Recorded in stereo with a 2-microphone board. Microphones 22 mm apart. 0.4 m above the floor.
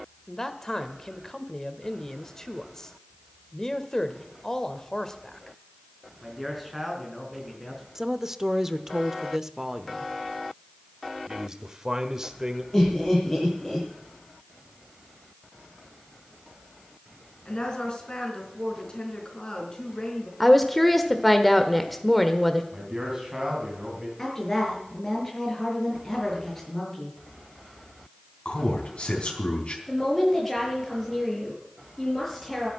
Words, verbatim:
In that time came a company of Indians to us, near thirty, all on horseback. My dearest child, you know Baby Belt. Some of the stories were told for this volume. It is the finest thing. And as our span athwart a tender cloud, two rainbows. I was curious to find out next morning whether. My dearest child, you know me. After that, the man tried harder than ever to catch the monkey. Court, said Scrooge. The moment the dragon comes near you, you must tear up.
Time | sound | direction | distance
0.3 | a man speaking | 25° left (ahead or behind) | 1.4 m
6.2 | a man speaking | 5° right (ahead or behind) | 4 m
8.0 | a woman speaking | 20° right (ahead or behind) | 0.8 m
11.3 | a man speaking | 30° right (ahead or behind) | 1.1 m
12.7 | laughter | 15° left (ahead or behind) | 9.5 m
17.4 | a woman speaking | 40° left (ahead or behind) | 4.5 m
20.4 | a woman speaking | centre (ahead or behind) | 1.1 m
22.7 | a man speaking | 30° right (ahead or behind) | 4 m
24.2 | a woman speaking | 10° left (ahead or behind) | 6 m
28.4 | a man speaking | 55° left (ahead or behind) | 4 m
29.9 | a woman speaking | 5° left (ahead or behind) | 7.5 m